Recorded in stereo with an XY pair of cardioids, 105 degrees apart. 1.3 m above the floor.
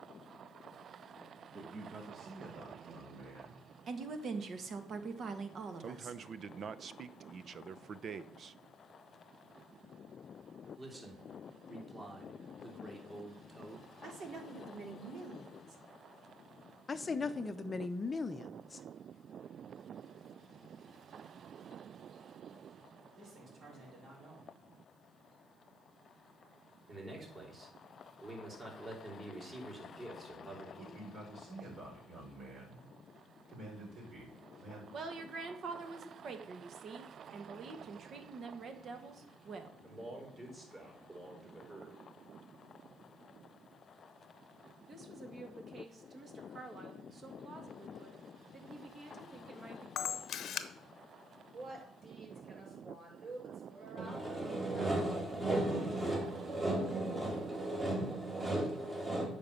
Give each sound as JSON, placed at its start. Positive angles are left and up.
{"t": 1.5, "sound": "a man speaking", "azimuth_deg": -30, "distance_m": 2.0}
{"t": 3.9, "sound": "a woman speaking", "azimuth_deg": -50, "distance_m": 1.5}
{"t": 5.8, "sound": "a man speaking", "azimuth_deg": -45, "distance_m": 0.6}
{"t": 10.8, "sound": "a man speaking", "azimuth_deg": -20, "distance_m": 3.0}
{"t": 14.0, "sound": "a woman speaking", "azimuth_deg": -60, "distance_m": 2.5}
{"t": 16.9, "sound": "a woman speaking", "azimuth_deg": 30, "distance_m": 0.7}
{"t": 23.2, "sound": "a man speaking", "azimuth_deg": -55, "distance_m": 5.0}
{"t": 26.9, "sound": "a man speaking", "azimuth_deg": -25, "distance_m": 4.5}
{"t": 30.8, "sound": "a man speaking", "azimuth_deg": -50, "distance_m": 6.0}
{"t": 34.9, "sound": "a woman speaking", "azimuth_deg": -55, "distance_m": 1.6}
{"t": 39.8, "sound": "a man speaking", "azimuth_deg": -25, "distance_m": 4.5}
{"t": 44.9, "sound": "a woman speaking", "azimuth_deg": -40, "distance_m": 2.5}
{"t": 50.0, "sound": "a camera shutter", "azimuth_deg": 65, "distance_m": 0.8}
{"t": 51.5, "sound": "a woman speaking", "azimuth_deg": -45, "distance_m": 5.5}
{"t": 54.0, "sound": "sawing", "azimuth_deg": -25, "distance_m": 3.5}